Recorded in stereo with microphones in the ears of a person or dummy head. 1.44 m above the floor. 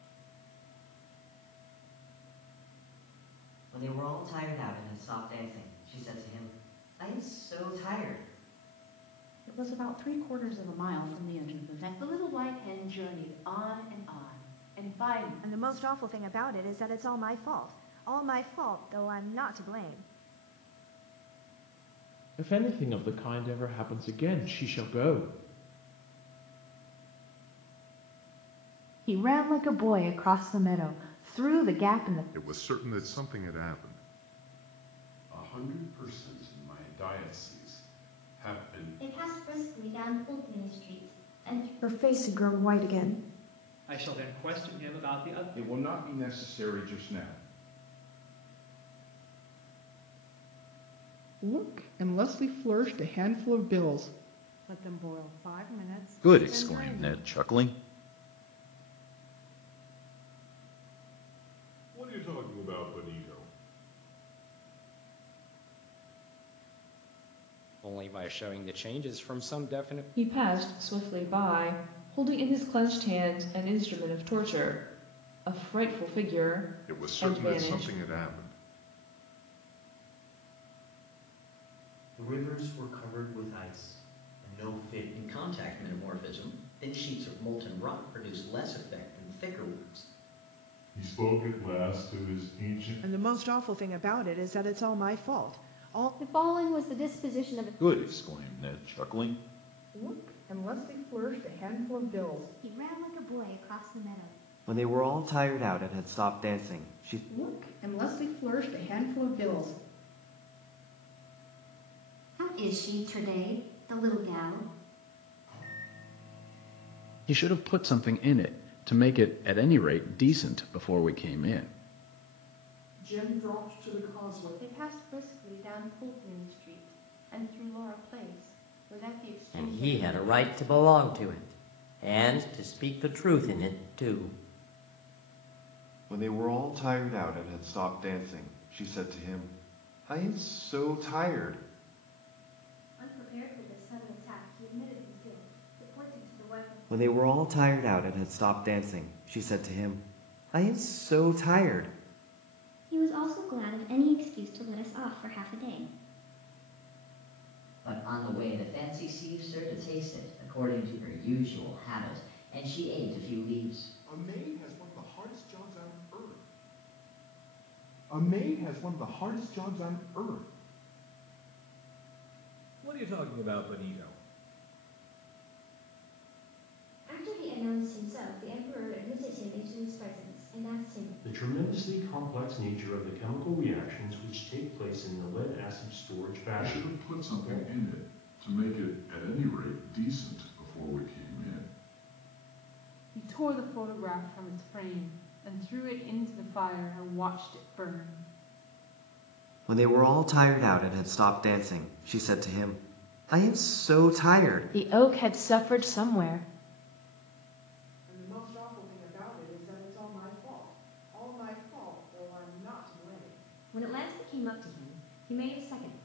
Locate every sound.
3.7 s a man speaking: 70° left (ahead or behind), 8.5 m; by 8.2 s 50° left (ahead or behind), 8.5 m
9.5 s a woman speaking: 60° left (ahead or behind), 3 m
12.0 s a woman speaking: 60° left (ahead or behind), 4 m
15.4 s a woman speaking: 60° right (ahead or behind), 0.7 m
22.4 s a woman speaking: 40° left (ahead or behind), 1.2 m
29.1 s a woman speaking: 10° right (ahead or behind), 1.0 m
32.3 s a man speaking: 65° right (ahead or behind), 0.8 m
35.3 s a man speaking: 90° left, 6.5 m
39.0 s a woman speaking: 35° left (ahead or behind), 7.5 m
41.8 s a woman speaking: 80° left, 1.6 m
43.9 s a man speaking: 45° right (ahead or behind), 3 m
45.5 s a man speaking: 20° right (ahead or behind), 1.9 m
51.4 s a woman speaking: 40° right (ahead or behind), 0.8 m
54.7 s a woman speaking: 45° right (ahead or behind), 1.3 m
56.2 s a man speaking: 60° left (ahead or behind), 0.6 m
61.9 s a man speaking: 10° left (ahead or behind), 4 m
67.8 s a man speaking: 5° right (ahead or behind), 0.9 m
70.2 s a woman speaking: 30° right (ahead or behind), 2.0 m
76.9 s a man speaking: 65° left (ahead or behind), 1.9 m
82.2 s a man speaking: 40° left (ahead or behind), 6.5 m
85.2 s a man speaking: 55° left (ahead or behind), 5 m
91.0 s a man speaking: 20° left (ahead or behind), 4.5 m
93.0 s a woman speaking: 45° right (ahead or behind), 0.5 m
96.2 s a woman speaking: centre (ahead or behind), 0.9 m
97.8 s a man speaking: 15° left (ahead or behind), 1.1 m
99.9 s a woman speaking: 10° right (ahead or behind), 2.5 m
102.6 s a woman speaking: 70° right (ahead or behind), 1.6 m
104.7 s a man speaking: 10° right (ahead or behind), 1.1 m
107.3 s a woman speaking: 50° left (ahead or behind), 3.5 m
112.4 s a woman speaking: 80° right, 3 m
115.5 s a microwave: 70° left (ahead or behind), 8.5 m
117.3 s a man speaking: 45° left (ahead or behind), 0.5 m
123.0 s a woman speaking: 80° left, 4.5 m
124.6 s a woman speaking: 10° right (ahead or behind), 3 m
129.5 s a man speaking: 50° left (ahead or behind), 1.3 m
136.1 s a man speaking: 5° right (ahead or behind), 2 m
143.0 s a woman speaking: 75° left (ahead or behind), 3.5 m
146.9 s a man speaking: 40° right (ahead or behind), 0.9 m
152.9 s a woman speaking: 30° right (ahead or behind), 2.0 m
157.8 s a man speaking: 60° left (ahead or behind), 8 m
164.1 s a man speaking: 20° left (ahead or behind), 5 m
168.1 s a man speaking: 20° left (ahead or behind), 1.6 m
172.8 s a man speaking: 50° right (ahead or behind), 1.7 m
177.1 s a woman speaking: 5° right (ahead or behind), 4.5 m
181.2 s a man speaking: 50° left (ahead or behind), 5 m
186.6 s a man speaking: 70° left (ahead or behind), 9 m
193.2 s a woman speaking: 15° left (ahead or behind), 2.5 m
199.7 s a man speaking: 80° right, 1.1 m
204.7 s a woman speaking: 15° left (ahead or behind), 1.1 m
208.1 s a woman speaking: 5° left (ahead or behind), 4.5 m
213.7 s a woman speaking: 75° left (ahead or behind), 2 m